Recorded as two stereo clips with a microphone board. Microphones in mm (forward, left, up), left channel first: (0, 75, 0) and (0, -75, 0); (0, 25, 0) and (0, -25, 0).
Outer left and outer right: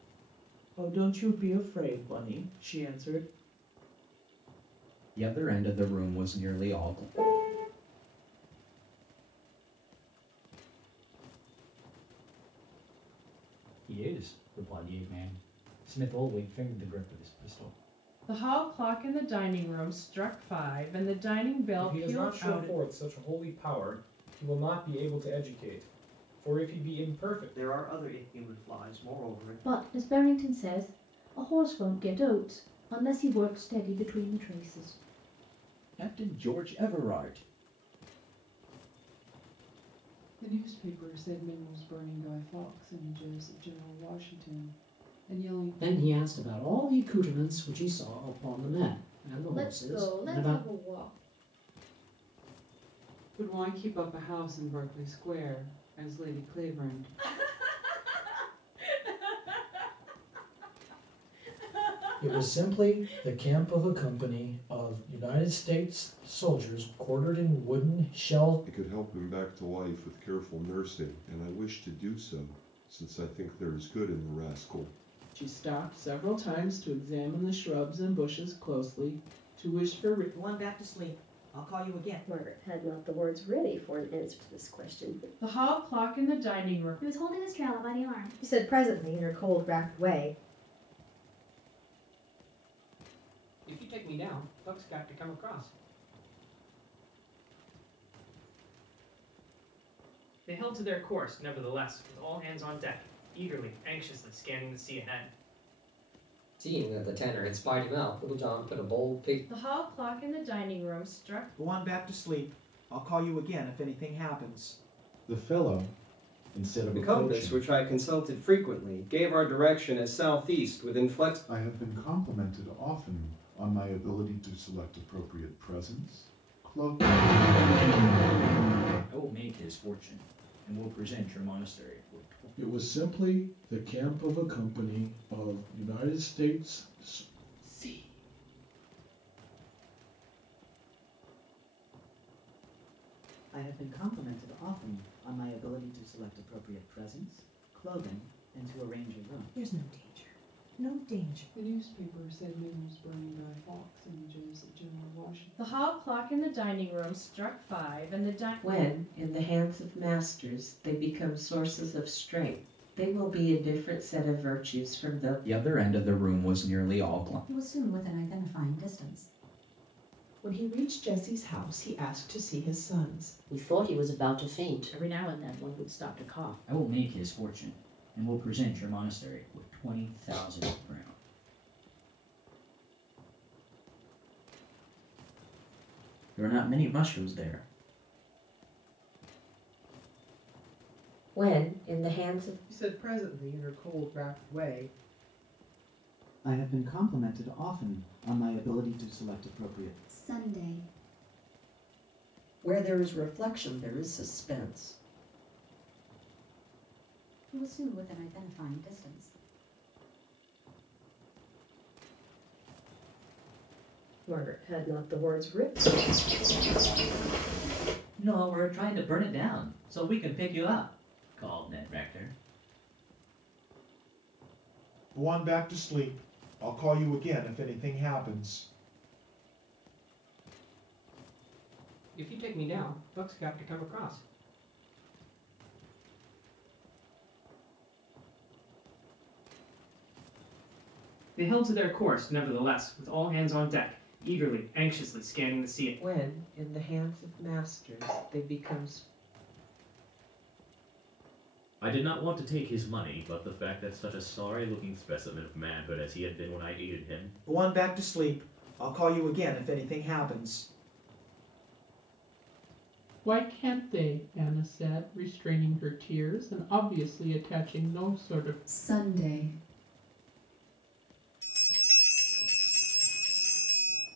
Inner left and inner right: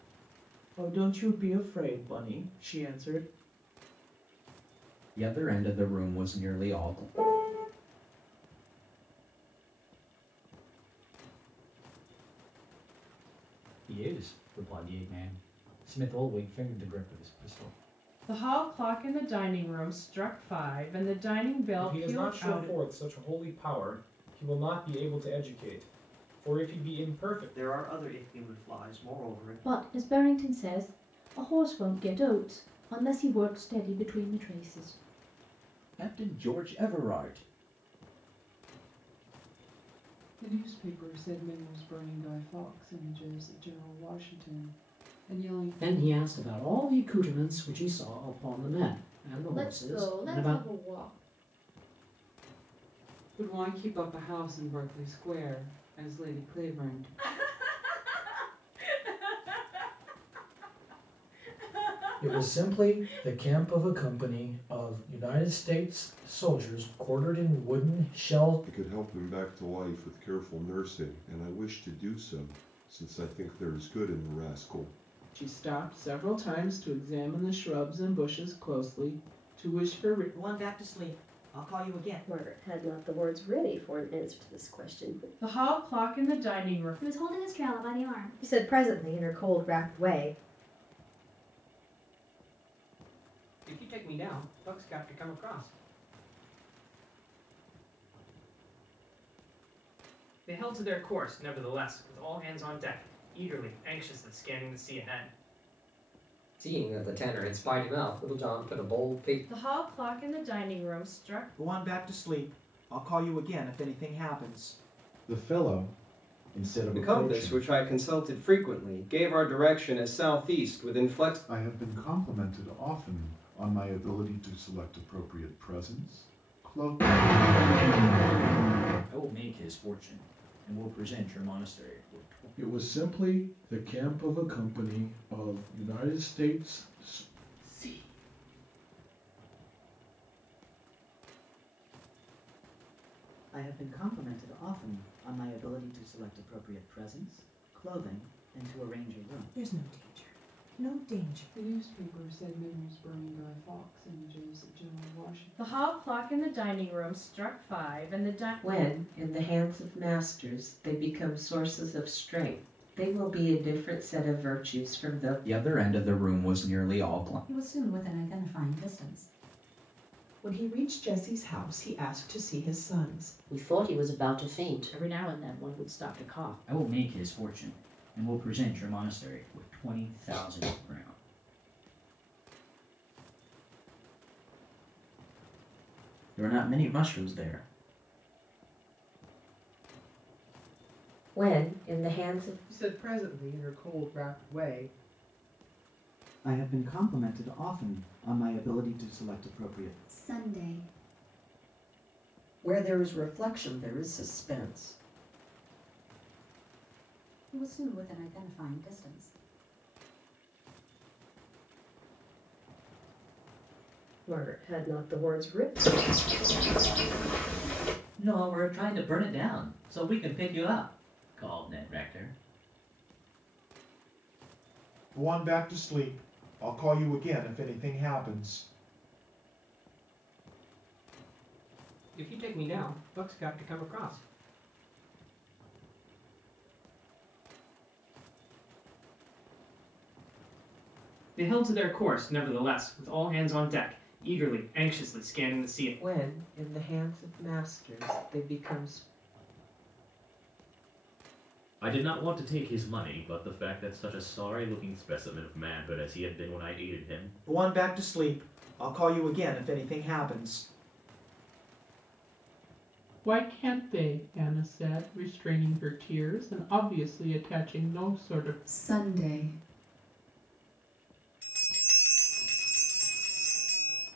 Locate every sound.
0.8 s a woman speaking: 20° right (ahead or behind), 1.1 m
5.2 s a man speaking: 15° right (ahead or behind), 1.1 m
7.2 s a piano: 40° left (ahead or behind), 0.9 m
13.9 s a man speaking: 15° right (ahead or behind), 1.7 m
18.3 s a woman speaking: centre (ahead or behind), 1.5 m
21.8 s a man speaking: 15° left (ahead or behind), 1.7 m
27.6 s a man speaking: 15° left (ahead or behind), 1.5 m
29.6 s a woman speaking: 5° left (ahead or behind), 1.3 m
36.0 s a man speaking: 35° right (ahead or behind), 1.3 m
40.4 s a woman speaking: 20° left (ahead or behind), 1.1 m
45.8 s a man speaking: 25° right (ahead or behind), 1.4 m
49.5 s a woman speaking: centre (ahead or behind), 1.2 m
53.4 s a woman speaking: 15° right (ahead or behind), 1.4 m
57.2 s laughter: 30° left (ahead or behind), 1.3 m
62.2 s a man speaking: 35° left (ahead or behind), 1.9 m
68.7 s a man speaking: centre (ahead or behind), 1.5 m
75.3 s a woman speaking: 20° left (ahead or behind), 1.9 m
80.3 s a man speaking: 15° left (ahead or behind), 1.6 m
82.3 s a woman speaking: 15° right (ahead or behind), 1.1 m
85.4 s a woman speaking: 25° left (ahead or behind), 1.6 m
87.0 s a woman speaking: 10° left (ahead or behind), 1.3 m
88.4 s a woman speaking: 20° left (ahead or behind), 1.2 m
93.7 s a man speaking: 35° left (ahead or behind), 1.6 m
100.5 s a man speaking: 10° right (ahead or behind), 1.8 m
106.6 s a man speaking: 35° left (ahead or behind), 1.4 m
109.5 s a woman speaking: 10° right (ahead or behind), 1.7 m
111.6 s a man speaking: 10° left (ahead or behind), 1.1 m
115.3 s a man speaking: 15° left (ahead or behind), 1.5 m
117.0 s a man speaking: 10° left (ahead or behind), 1.1 m
121.5 s a man speaking: 25° left (ahead or behind), 1.1 m
127.0 s a drill: 40° left (ahead or behind), 1.1 m
129.1 s a man speaking: 5° right (ahead or behind), 1.1 m
132.6 s a man speaking: 30° right (ahead or behind), 1.2 m
137.3 s whispering: 45° left (ahead or behind), 1.9 m
143.5 s a man speaking: 15° right (ahead or behind), 1.3 m
149.6 s a woman speaking: 5° right (ahead or behind), 1.6 m
151.6 s a woman speaking: 30° left (ahead or behind), 1.6 m
155.6 s a woman speaking: 25° right (ahead or behind), 1.3 m
158.6 s a woman speaking: 25° right (ahead or behind), 1.7 m
165.4 s a man speaking: 5° left (ahead or behind), 1.2 m
167.5 s a woman speaking: 20° left (ahead or behind), 1.6 m
170.4 s a woman speaking: 10° left (ahead or behind), 1.9 m
173.5 s a woman speaking: 20° right (ahead or behind), 1.4 m
174.9 s a man speaking: 5° right (ahead or behind), 1.1 m
176.7 s a man speaking: 25° right (ahead or behind), 1.6 m
180.3 s writing: 35° left (ahead or behind), 1.1 m
186.4 s a man speaking: 10° right (ahead or behind), 1.9 m
191.4 s a woman speaking: 30° left (ahead or behind), 1.3 m
192.7 s a woman speaking: 20° right (ahead or behind), 1.6 m
196.4 s a man speaking: 30° left (ahead or behind), 1.5 m
200.1 s a woman speaking: 25° right (ahead or behind), 1.3 m
202.6 s a man speaking: centre (ahead or behind), 2.0 m
207.5 s a woman speaking: centre (ahead or behind), 1.9 m
214.3 s a woman speaking: 20° right (ahead or behind), 1.6 m
215.8 s a bird: 20° left (ahead or behind), 1.6 m
218.2 s a man speaking: 15° right (ahead or behind), 2.0 m
225.2 s a man speaking: 20° right (ahead or behind), 1.6 m
232.2 s a man speaking: 30° right (ahead or behind), 1.6 m
241.4 s a man speaking: 15° left (ahead or behind), 1.9 m
246.0 s a woman speaking: centre (ahead or behind), 1.8 m
248.0 s cutlery clinking: 20° right (ahead or behind), 1.1 m
251.8 s a man speaking: 15° right (ahead or behind), 1.5 m
257.5 s a man speaking: 15° right (ahead or behind), 1.2 m
263.2 s a woman speaking: 20° left (ahead or behind), 2.0 m
268.7 s a woman speaking: 15° left (ahead or behind), 1.4 m
271.4 s a bell: 25° left (ahead or behind), 1.7 m